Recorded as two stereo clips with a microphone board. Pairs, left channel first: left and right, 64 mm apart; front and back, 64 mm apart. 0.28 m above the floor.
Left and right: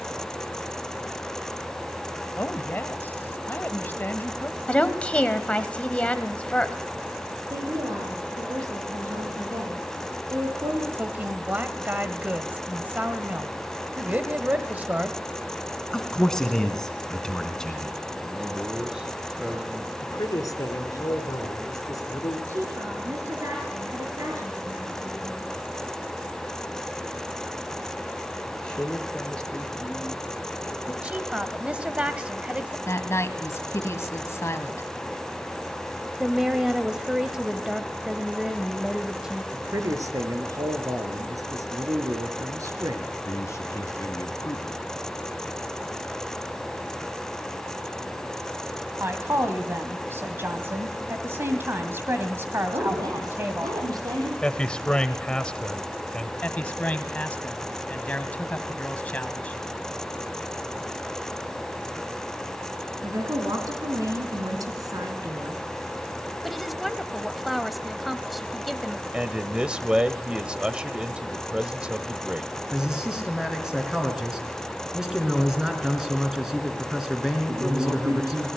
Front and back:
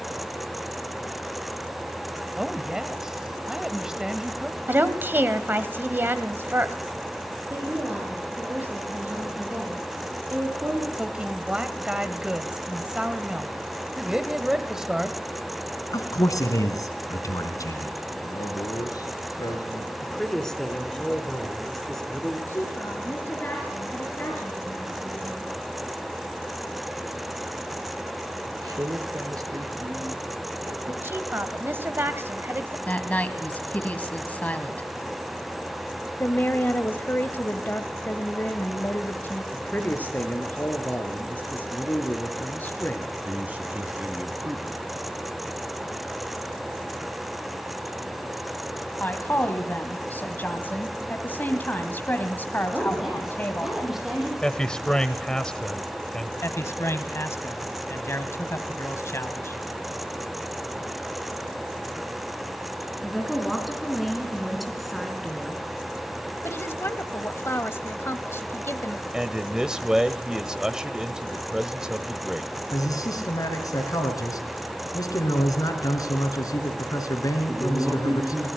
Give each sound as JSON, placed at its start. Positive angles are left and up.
{"t": 2.4, "sound": "a woman speaking", "azimuth_deg": 110, "distance_m": 1.1}
{"t": 4.7, "sound": "a woman speaking", "azimuth_deg": 150, "distance_m": 1.5}
{"t": 7.5, "sound": "a woman speaking", "azimuth_deg": -120, "distance_m": 9.0}
{"t": 10.9, "sound": "a woman speaking", "azimuth_deg": -120, "distance_m": 1.5}
{"t": 14.0, "sound": "a man speaking", "azimuth_deg": -110, "distance_m": 1.3}
{"t": 15.9, "sound": "a man speaking", "azimuth_deg": 10, "distance_m": 2.0}
{"t": 18.2, "sound": "a man speaking", "azimuth_deg": -10, "distance_m": 5.5}
{"t": 20.0, "sound": "a man speaking", "azimuth_deg": 80, "distance_m": 3.0}
{"t": 22.5, "sound": "a woman speaking", "azimuth_deg": -60, "distance_m": 5.0}
{"t": 28.6, "sound": "a man speaking", "azimuth_deg": 165, "distance_m": 4.0}
{"t": 31.0, "sound": "a woman speaking", "azimuth_deg": -150, "distance_m": 1.3}
{"t": 32.9, "sound": "a woman speaking", "azimuth_deg": 60, "distance_m": 1.9}
{"t": 36.2, "sound": "a woman speaking", "azimuth_deg": -20, "distance_m": 1.2}
{"t": 39.5, "sound": "a man speaking", "azimuth_deg": -65, "distance_m": 4.0}
{"t": 43.2, "sound": "a man speaking", "azimuth_deg": 120, "distance_m": 2.0}
{"t": 49.0, "sound": "a woman speaking", "azimuth_deg": -50, "distance_m": 2.0}
{"t": 52.7, "sound": "a woman speaking", "azimuth_deg": -95, "distance_m": 9.0}
{"t": 54.4, "sound": "a man speaking", "azimuth_deg": 55, "distance_m": 1.1}
{"t": 56.4, "sound": "a man speaking", "azimuth_deg": 30, "distance_m": 1.7}
{"t": 63.0, "sound": "a woman speaking", "azimuth_deg": -90, "distance_m": 3.5}
{"t": 66.4, "sound": "a woman speaking", "azimuth_deg": 0, "distance_m": 1.1}
{"t": 69.1, "sound": "a man speaking", "azimuth_deg": -130, "distance_m": 0.9}
{"t": 72.7, "sound": "a man speaking", "azimuth_deg": -10, "distance_m": 4.5}
{"t": 77.5, "sound": "a man speaking", "azimuth_deg": -130, "distance_m": 4.5}